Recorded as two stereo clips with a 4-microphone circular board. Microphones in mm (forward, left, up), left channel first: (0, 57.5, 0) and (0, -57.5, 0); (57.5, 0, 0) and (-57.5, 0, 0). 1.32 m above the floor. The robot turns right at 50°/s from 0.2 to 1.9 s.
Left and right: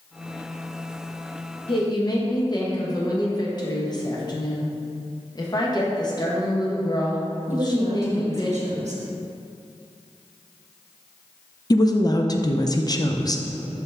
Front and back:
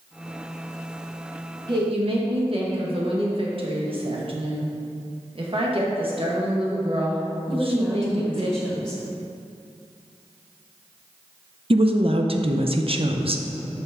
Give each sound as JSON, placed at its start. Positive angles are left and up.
{"t": 1.7, "sound": "a woman speaking", "azimuth_deg": 130, "distance_m": 1.0}
{"t": 7.5, "sound": "a woman speaking", "azimuth_deg": -105, "distance_m": 0.8}
{"t": 11.7, "sound": "a woman speaking", "azimuth_deg": 145, "distance_m": 0.5}